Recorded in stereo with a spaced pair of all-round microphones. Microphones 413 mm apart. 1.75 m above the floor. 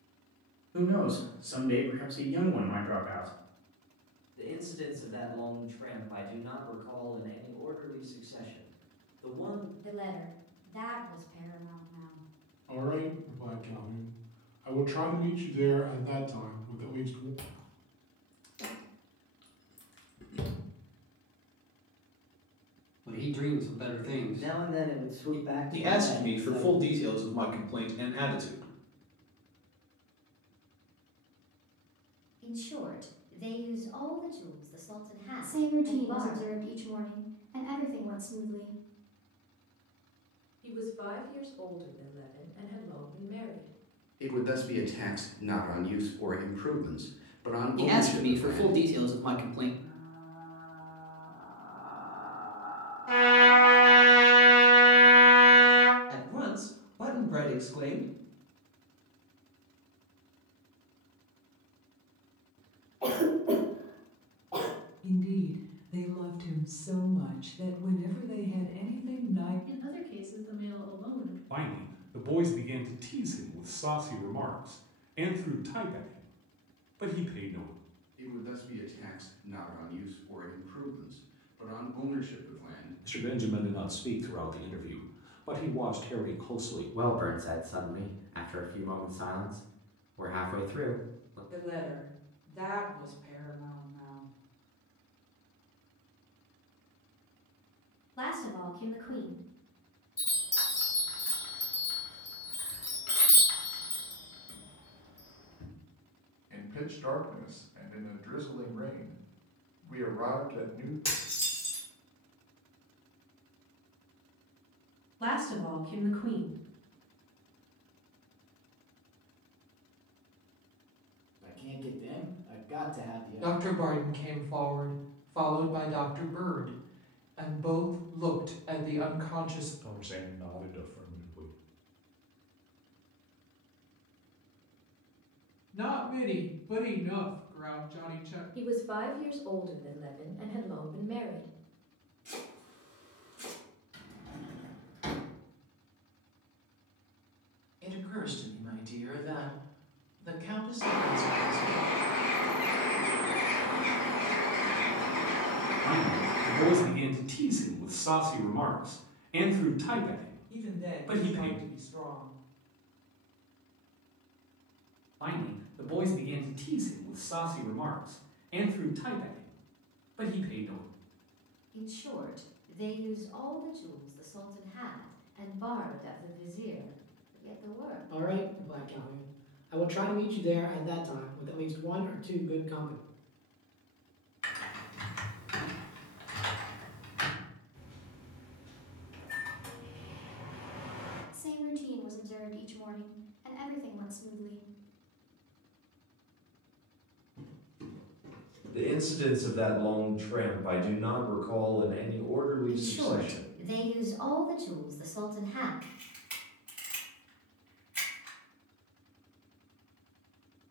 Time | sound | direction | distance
0.7 | a man speaking | 40° right (ahead or behind) | 1.1 m
4.4 | a man speaking | 60° left (ahead or behind) | 1.2 m
9.8 | a woman speaking | 45° right (ahead or behind) | 1.4 m
12.7 | a man speaking | 65° left (ahead or behind) | 0.9 m
17.4 | chewing | 30° left (ahead or behind) | 0.5 m
23.1 | a man speaking | 10° left (ahead or behind) | 1.8 m
24.4 | a man speaking | 20° left (ahead or behind) | 1.4 m
25.7 | a man speaking | 10° right (ahead or behind) | 0.9 m
32.4 | a woman speaking | 20° left (ahead or behind) | 0.7 m
35.4 | a woman speaking | 5° right (ahead or behind) | 1.5 m
40.6 | a woman speaking | 35° left (ahead or behind) | 1.1 m
44.2 | a man speaking | 70° left (ahead or behind) | 0.7 m
47.8 | a man speaking | 50° right (ahead or behind) | 0.5 m
49.8 | frying | 30° left (ahead or behind) | 0.8 m
53.1 | a trumpet | 55° right (ahead or behind) | 1.5 m
56.1 | a woman speaking | 10° left (ahead or behind) | 1.9 m
63.0 | a cough | 5° right (ahead or behind) | 1.3 m
65.0 | a woman speaking | 15° right (ahead or behind) | 0.9 m
69.7 | a woman speaking | 45° left (ahead or behind) | 1.2 m
71.5 | a man speaking | 25° right (ahead or behind) | 0.7 m
78.2 | a man speaking | centre (ahead or behind) | 1.7 m
83.0 | a man speaking | 10° left (ahead or behind) | 0.5 m
86.9 | a man speaking | 35° right (ahead or behind) | 0.7 m
91.5 | a woman speaking | centre (ahead or behind) | 1.2 m
98.2 | a woman speaking | 10° left (ahead or behind) | 1.7 m
100.2 | a chime | 40° left (ahead or behind) | 0.6 m
106.5 | a man speaking | 65° left (ahead or behind) | 1.3 m
111.0 | dishes clattering | 15° left (ahead or behind) | 0.9 m
115.2 | a woman speaking | 15° left (ahead or behind) | 1.7 m
121.4 | a man speaking | 10° right (ahead or behind) | 0.7 m
123.4 | a woman speaking | 10° right (ahead or behind) | 1.4 m
129.8 | a man speaking | 5° right (ahead or behind) | 0.8 m
135.7 | a woman speaking | 10° left (ahead or behind) | 1.7 m
138.6 | a woman speaking | 5° right (ahead or behind) | 0.7 m
142.2 | chopping | 20° right (ahead or behind) | 1.0 m
143.9 | a drawer | 30° left (ahead or behind) | 1.6 m
147.8 | a woman speaking | 30° right (ahead or behind) | 1.1 m
150.8 | a bird | 55° left (ahead or behind) | 0.6 m
155.8 | a man speaking | 45° right (ahead or behind) | 0.9 m
160.5 | a woman speaking | 15° right (ahead or behind) | 1.0 m
165.2 | a man speaking | 30° right (ahead or behind) | 1.4 m
171.7 | a woman speaking | 55° left (ahead or behind) | 0.7 m
178.1 | a man speaking | 30° left (ahead or behind) | 0.6 m
184.4 | typing on a keyboard | 45° left (ahead or behind) | 0.7 m
187.7 | a microwave | 30° left (ahead or behind) | 1.4 m
191.3 | a woman speaking | 55° left (ahead or behind) | 0.6 m
197.4 | footsteps | 15° right (ahead or behind) | 1.7 m
198.7 | a man speaking | 20° left (ahead or behind) | 1.2 m
202.7 | a woman speaking | 55° right (ahead or behind) | 0.8 m
205.8 | a camera shutter | 5° right (ahead or behind) | 1.7 m